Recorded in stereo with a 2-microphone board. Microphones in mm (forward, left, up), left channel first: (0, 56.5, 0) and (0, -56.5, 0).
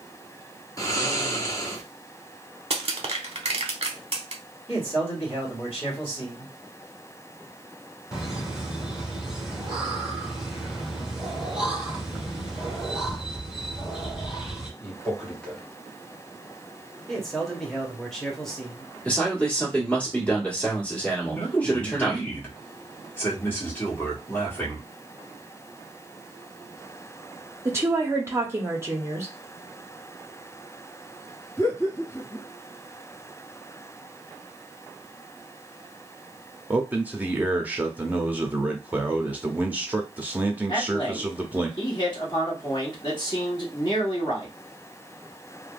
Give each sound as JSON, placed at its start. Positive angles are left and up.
{"t": 0.8, "sound": "snoring", "side_deg": 30, "distance_m": 0.6}
{"t": 2.7, "sound": "crushing", "side_deg": -60, "distance_m": 0.8}
{"t": 4.7, "sound": "a man speaking", "side_deg": 50, "distance_m": 1.9}
{"t": 8.1, "sound": "laughter", "side_deg": -5, "distance_m": 1.6}
{"t": 14.8, "sound": "a man speaking", "side_deg": 5, "distance_m": 0.9}
{"t": 17.1, "sound": "a man speaking", "side_deg": 0, "distance_m": 1.0}
{"t": 19.1, "sound": "a man speaking", "side_deg": 10, "distance_m": 1.7}
{"t": 21.2, "sound": "a man speaking", "side_deg": 20, "distance_m": 1.5}
{"t": 27.6, "sound": "a woman speaking", "side_deg": -20, "distance_m": 0.8}
{"t": 31.6, "sound": "laughter", "side_deg": 25, "distance_m": 1.2}
{"t": 36.7, "sound": "a man speaking", "side_deg": -15, "distance_m": 0.6}
{"t": 40.7, "sound": "a man speaking", "side_deg": 40, "distance_m": 1.4}